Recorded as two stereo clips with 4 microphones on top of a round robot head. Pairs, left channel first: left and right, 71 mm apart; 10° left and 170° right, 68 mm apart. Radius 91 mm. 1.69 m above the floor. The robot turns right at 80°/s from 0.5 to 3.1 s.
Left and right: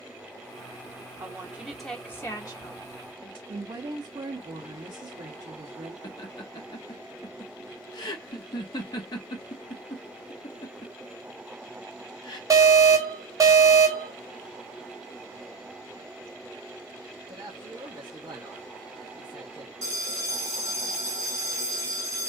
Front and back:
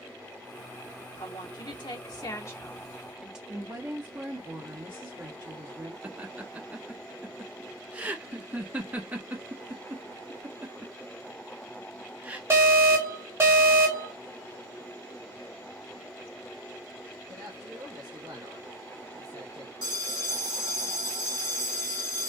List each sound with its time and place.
1.2 s a woman speaking: 45° right, 1.5 m; by 3.4 s 105° left, 1.5 m
3.5 s a woman speaking: 115° right, 1.1 m
6.0 s laughter: 120° left, 0.9 m
12.5 s an alarm: 120° right, 1.5 m
17.3 s a man speaking: 125° right, 0.9 m
19.8 s a bell: 135° right, 2 m